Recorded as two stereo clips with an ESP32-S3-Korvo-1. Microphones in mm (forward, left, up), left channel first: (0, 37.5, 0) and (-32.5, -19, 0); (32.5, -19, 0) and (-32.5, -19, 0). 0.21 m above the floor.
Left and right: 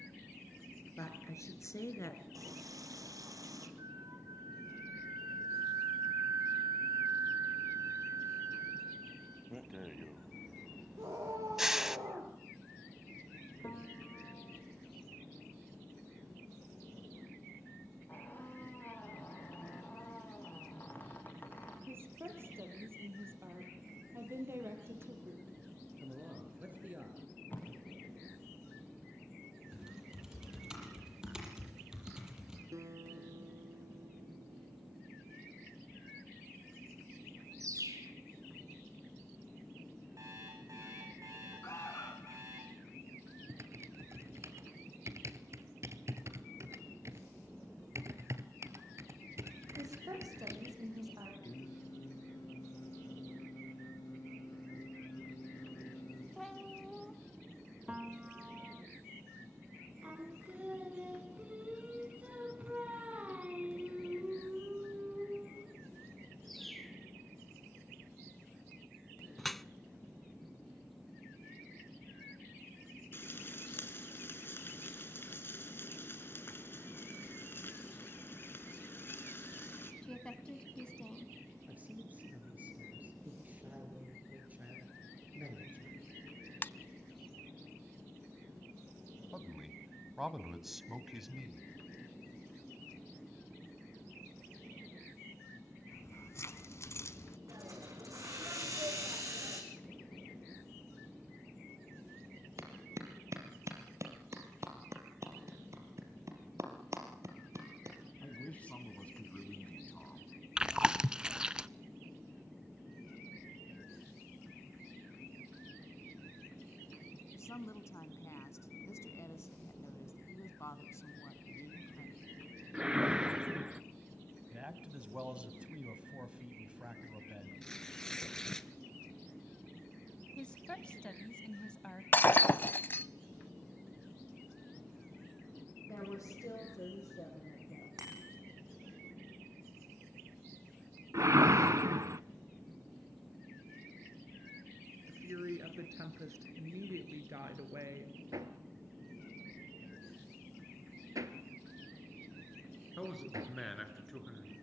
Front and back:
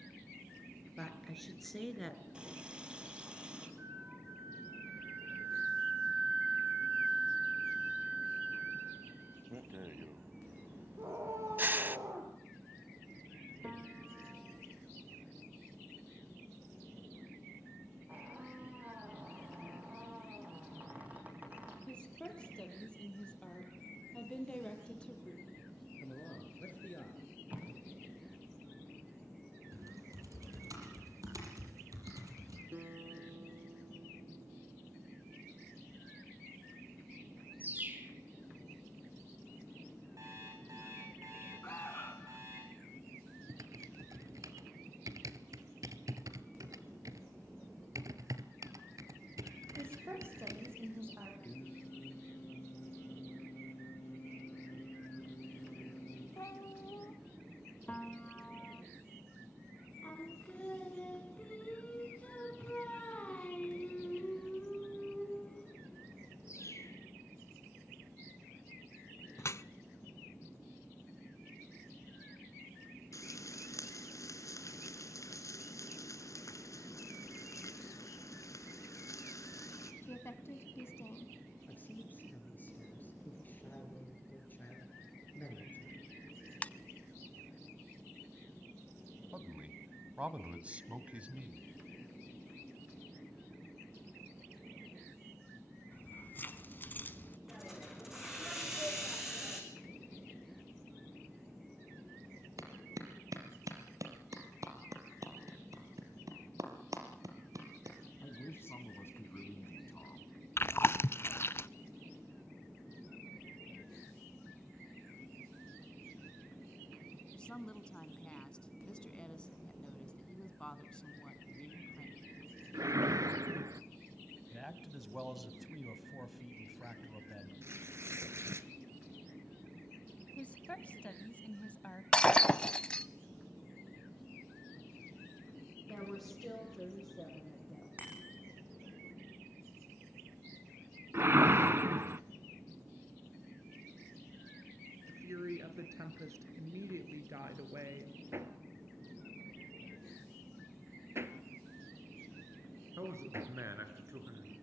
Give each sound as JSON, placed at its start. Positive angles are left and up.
{"t": 1.0, "sound": "a woman speaking", "azimuth_deg": 90, "distance_m": 4.0}
{"t": 2.3, "sound": "a running tap", "azimuth_deg": -105, "distance_m": 3.0}
{"t": 3.8, "sound": "a flute", "azimuth_deg": -115, "distance_m": 7.0}
{"t": 9.5, "sound": "a rattle", "azimuth_deg": 160, "distance_m": 0.7}
{"t": 11.0, "sound": "a scream", "azimuth_deg": -140, "distance_m": 5.5}
{"t": 13.6, "sound": "a piano", "azimuth_deg": 110, "distance_m": 5.5}
{"t": 18.1, "sound": "a squeak", "azimuth_deg": 115, "distance_m": 5.0}
{"t": 21.9, "sound": "a woman speaking", "azimuth_deg": -75, "distance_m": 6.0}
{"t": 26.0, "sound": "a man speaking", "azimuth_deg": -60, "distance_m": 3.5}
{"t": 27.5, "sound": "tape being pulled", "azimuth_deg": 120, "distance_m": 4.0}
{"t": 29.7, "sound": "typing on a keyboard", "azimuth_deg": 160, "distance_m": 7.5}
{"t": 32.7, "sound": "a guitar", "azimuth_deg": -135, "distance_m": 3.0}
{"t": 37.6, "sound": "a bird", "azimuth_deg": -125, "distance_m": 3.5}
{"t": 40.2, "sound": "an alarm clock", "azimuth_deg": -150, "distance_m": 9.5}
{"t": 41.6, "sound": "an alarm", "azimuth_deg": 40, "distance_m": 2.5}
{"t": 43.5, "sound": "typing on a keyboard", "azimuth_deg": -160, "distance_m": 1.5}
{"t": 49.8, "sound": "a woman speaking", "azimuth_deg": -130, "distance_m": 9.5}
{"t": 51.4, "sound": "singing", "azimuth_deg": 55, "distance_m": 5.5}
{"t": 56.4, "sound": "a cat meowing", "azimuth_deg": -30, "distance_m": 2.0}
{"t": 57.9, "sound": "a piano", "azimuth_deg": -55, "distance_m": 1.4}
{"t": 60.0, "sound": "singing", "azimuth_deg": -60, "distance_m": 2.0}
{"t": 66.5, "sound": "a bird", "azimuth_deg": -30, "distance_m": 2.0}
{"t": 69.4, "sound": "dripping", "azimuth_deg": -30, "distance_m": 0.6}
{"t": 73.1, "sound": "frying", "azimuth_deg": 15, "distance_m": 2.5}
{"t": 80.0, "sound": "a woman speaking", "azimuth_deg": -5, "distance_m": 1.3}
{"t": 81.7, "sound": "a man speaking", "azimuth_deg": -60, "distance_m": 4.5}
{"t": 86.6, "sound": "a ringtone", "azimuth_deg": 50, "distance_m": 0.6}
{"t": 89.3, "sound": "a man speaking", "azimuth_deg": 160, "distance_m": 1.4}
{"t": 95.9, "sound": "keys jangling", "azimuth_deg": 45, "distance_m": 1.5}
{"t": 97.5, "sound": "a hiss", "azimuth_deg": -95, "distance_m": 6.0}
{"t": 102.6, "sound": "a clap", "azimuth_deg": -155, "distance_m": 4.0}
{"t": 108.2, "sound": "a man speaking", "azimuth_deg": 5, "distance_m": 2.0}
{"t": 110.6, "sound": "chewing", "azimuth_deg": -45, "distance_m": 0.6}
{"t": 117.3, "sound": "a woman speaking", "azimuth_deg": 70, "distance_m": 1.6}
{"t": 122.7, "sound": "a whoosh", "azimuth_deg": 165, "distance_m": 0.7}
{"t": 124.5, "sound": "a man speaking", "azimuth_deg": -90, "distance_m": 1.7}
{"t": 127.6, "sound": "tearing paper", "azimuth_deg": 140, "distance_m": 1.1}
{"t": 130.4, "sound": "a woman speaking", "azimuth_deg": 15, "distance_m": 1.0}
{"t": 132.1, "sound": "breaking glass", "azimuth_deg": 60, "distance_m": 0.8}
{"t": 135.9, "sound": "a woman speaking", "azimuth_deg": 90, "distance_m": 7.5}
{"t": 138.0, "sound": "a bicycle bell", "azimuth_deg": -120, "distance_m": 9.0}
{"t": 141.1, "sound": "a whoosh", "azimuth_deg": -140, "distance_m": 0.7}
{"t": 145.1, "sound": "a woman speaking", "azimuth_deg": -150, "distance_m": 2.5}
{"t": 148.3, "sound": "hammering", "azimuth_deg": -135, "distance_m": 1.6}
{"t": 153.0, "sound": "a man speaking", "azimuth_deg": 150, "distance_m": 3.5}